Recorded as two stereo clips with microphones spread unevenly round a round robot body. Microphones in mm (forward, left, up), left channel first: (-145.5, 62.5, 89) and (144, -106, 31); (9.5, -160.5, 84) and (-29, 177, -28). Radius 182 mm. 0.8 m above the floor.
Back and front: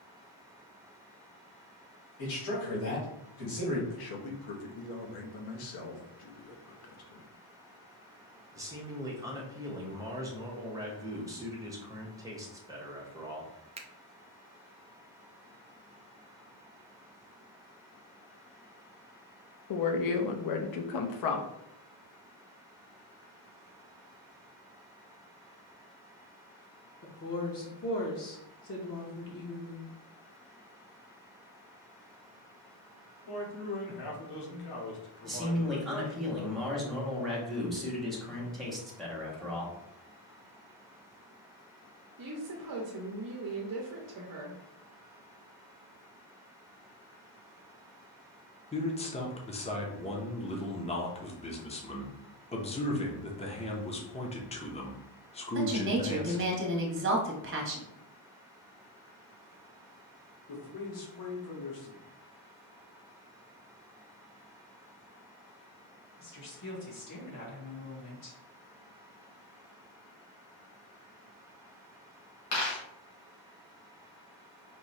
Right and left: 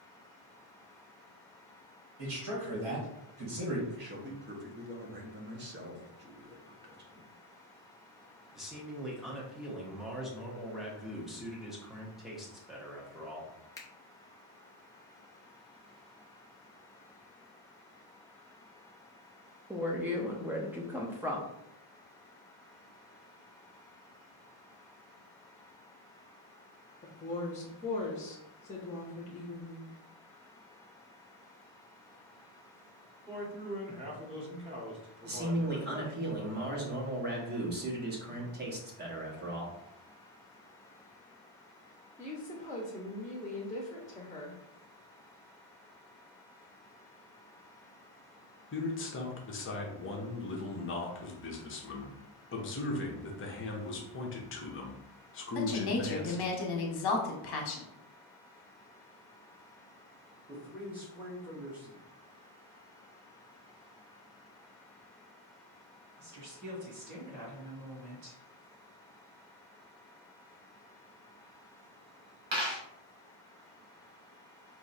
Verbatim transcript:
It struck her that, considering I shall be perfectly honest by myself, Julia protested. The seemingly unappealing Mars normal ragu suited his current tastes better, after all. Who are you and where did you come from? Of course, of course, said Margaret eagerly. I threw in half a dozen cows to provide. The seemingly unappealing Mars normal ragu suited his current tastes better, after all. You suppose him really indifferent to her? Spirit stopped beside one little knot of businessmen, observing that the hand was pointed to them. Scrooge Such a nature advanced. Demanded an exalted passion. The three sprang from their seat. Mister Skeelty stared at him in a moment.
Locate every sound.
2.2 s a man speaking: 125° left, 2.5 m
3.9 s a man speaking: 140° left, 1.1 m
8.5 s a man speaking: 30° left, 1.1 m
13.8 s a finger snap: 15° left, 0.5 m
19.7 s a woman speaking: 160° left, 0.6 m
27.0 s a woman speaking: 165° right, 1.0 m
33.3 s a man speaking: 165° left, 1.7 m
35.2 s a man speaking: 55° left, 1.3 m
42.2 s a woman speaking: 5° left, 0.8 m
48.7 s a man speaking: 140° right, 0.9 m
55.5 s a woman speaking: 60° right, 1.3 m
60.5 s a man speaking: 170° left, 1.5 m
66.2 s a woman speaking: 115° left, 2 m
72.5 s a dropped coin: 135° left, 2 m